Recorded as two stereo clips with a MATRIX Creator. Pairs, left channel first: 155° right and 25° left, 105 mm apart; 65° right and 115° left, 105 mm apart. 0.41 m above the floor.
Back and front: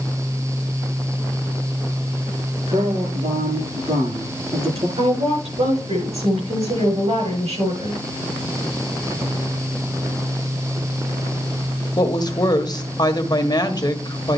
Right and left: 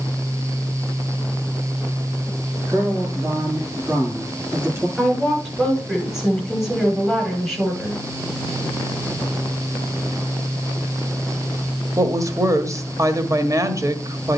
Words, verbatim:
Colonel von Braun of the twelfth. I walked both routes and consider the latter the shorter. What was worse, either by magic, by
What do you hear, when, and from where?
2.7 s a man speaking: 40° left, 7.5 m
5.0 s a woman speaking: 25° left, 7.5 m
12.0 s a woman speaking: 165° left, 1.4 m